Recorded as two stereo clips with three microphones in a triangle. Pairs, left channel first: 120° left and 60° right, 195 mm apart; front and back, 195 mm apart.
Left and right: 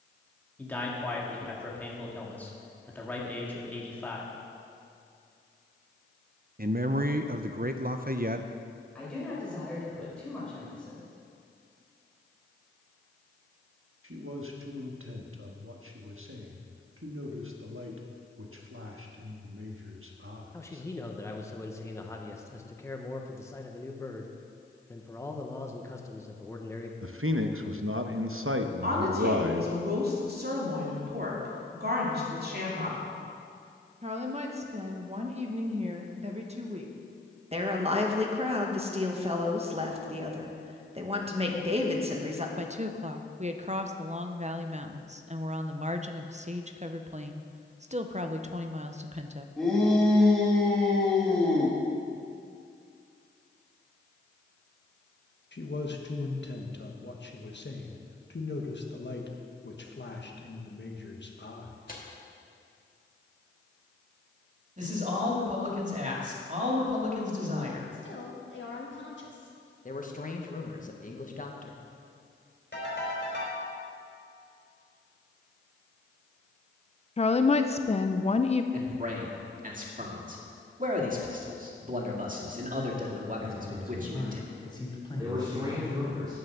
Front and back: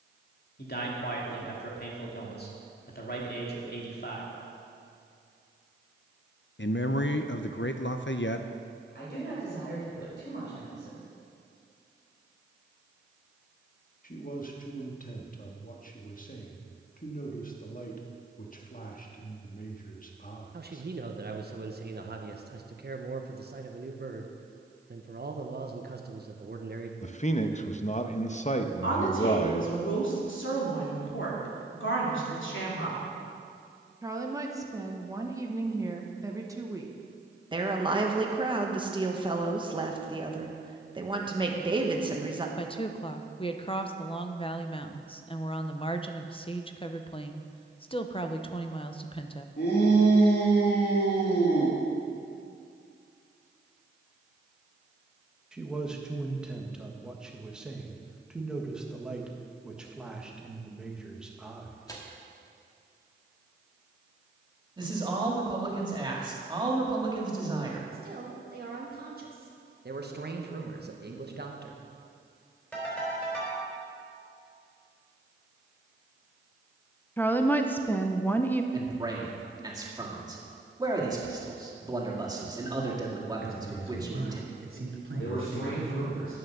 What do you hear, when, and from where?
0.6 s a man speaking: 40° left, 2 m
6.6 s a man speaking: 15° right, 0.5 m
8.9 s a man speaking: 35° left, 5 m
14.0 s a man speaking: 50° right, 1.4 m
20.5 s a man speaking: 170° right, 0.9 m
27.0 s a man speaking: 55° right, 0.8 m
28.8 s a woman speaking: 20° right, 2.5 m
34.0 s a woman speaking: 110° right, 1.0 m
37.5 s a woman speaking: 115° right, 1.2 m
42.6 s a woman speaking: 45° right, 0.7 m
49.6 s a shout: 35° left, 2.5 m
55.5 s a man speaking: 95° left, 1.3 m
61.9 s tearing paper: 75° left, 1.7 m
64.8 s a man speaking: 110° right, 2.5 m
67.9 s a woman speaking: 140° left, 1.9 m
69.8 s a man speaking: 160° left, 1.2 m
72.7 s a ringtone: 85° left, 4.5 m
77.2 s a woman speaking: 75° left, 0.5 m
78.7 s a man speaking: 110° right, 2 m
83.4 s a man speaking: 175° right, 2.5 m
85.2 s a man speaking: 10° left, 2.5 m